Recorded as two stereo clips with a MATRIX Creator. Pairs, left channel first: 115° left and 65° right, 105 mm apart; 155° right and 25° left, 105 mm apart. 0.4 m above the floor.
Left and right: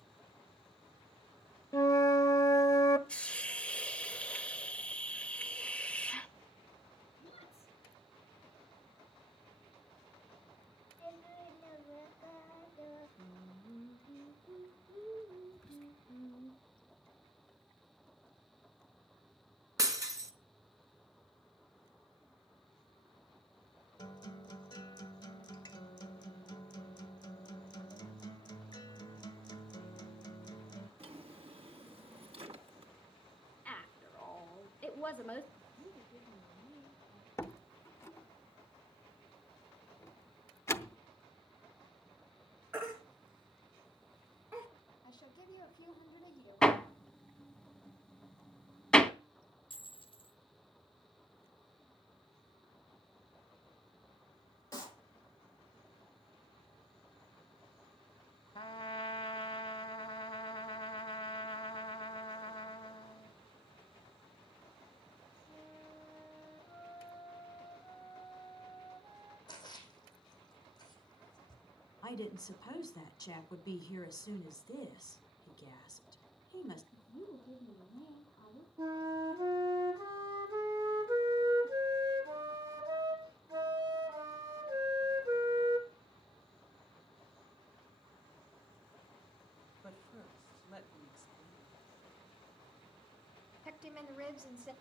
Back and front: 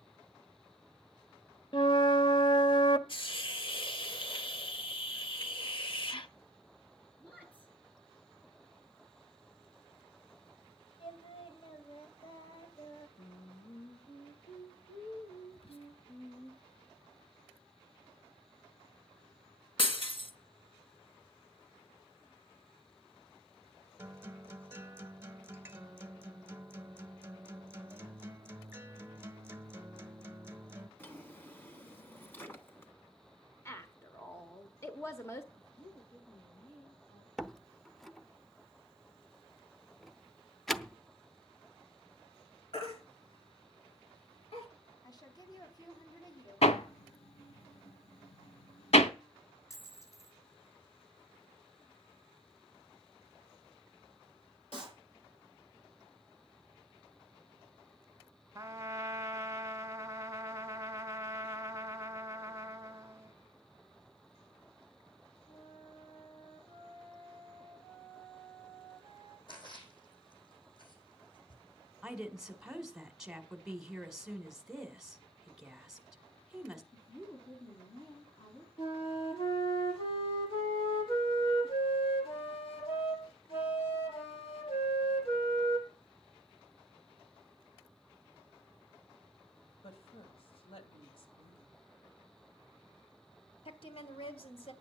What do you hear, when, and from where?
1.7 s a flute: 165° left, 0.7 m
3.1 s a hiss: 170° right, 0.8 m
7.2 s a woman speaking: 125° left, 5.5 m
11.0 s singing: straight behind, 1.9 m
13.2 s singing: 175° right, 3 m
15.5 s whispering: 160° right, 2.5 m
19.8 s breaking glass: 125° right, 2 m
24.0 s a guitar: 85° left, 0.8 m
31.0 s a drawer: 90° right, 1.4 m
33.6 s a woman speaking: 170° left, 1.1 m
35.5 s a woman speaking: 175° right, 7 m
37.4 s a door slam: 115° left, 0.7 m
42.7 s a baby crying: 135° right, 4.5 m
45.0 s a woman speaking: 155° left, 3 m
46.6 s hammering: 165° right, 1.0 m
49.7 s a dropped coin: 140° left, 2.5 m
54.7 s a clap: 175° left, 9.5 m
58.5 s a trumpet: 85° left, 0.8 m
65.5 s a flute: 170° right, 9.5 m
69.5 s a splash: 160° left, 5 m
72.0 s a woman speaking: 105° left, 1.7 m
76.9 s a woman speaking: 160° left, 3 m
78.8 s a flute: 120° right, 2.5 m
89.8 s a woman speaking: 160° right, 2.5 m
93.7 s a woman speaking: 145° right, 2.5 m